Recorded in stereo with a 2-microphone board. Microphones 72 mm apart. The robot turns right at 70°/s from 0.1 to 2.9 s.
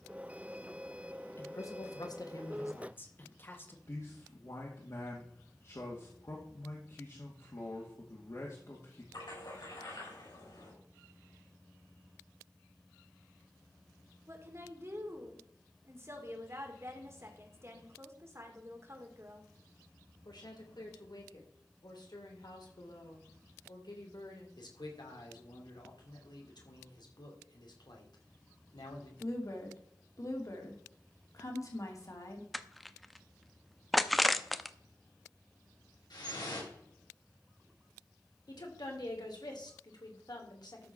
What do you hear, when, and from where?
1.4 s a man speaking: 40° left, 1.8 m; by 3.8 s 145° left, 1.8 m
3.9 s a man speaking: 50° left (ahead or behind), 2 m
9.1 s a splash: 85° left, 6 m
14.3 s a woman speaking: 40° right (ahead or behind), 2.5 m
20.2 s a woman speaking: 80° left, 3.5 m
24.6 s a man speaking: 80° left, 3 m
29.2 s a woman speaking: 50° left (ahead or behind), 2.5 m
32.5 s crushing: centre (ahead or behind), 0.5 m
36.1 s dripping: 80° left, 6 m
38.5 s a woman speaking: 70° left (ahead or behind), 2.5 m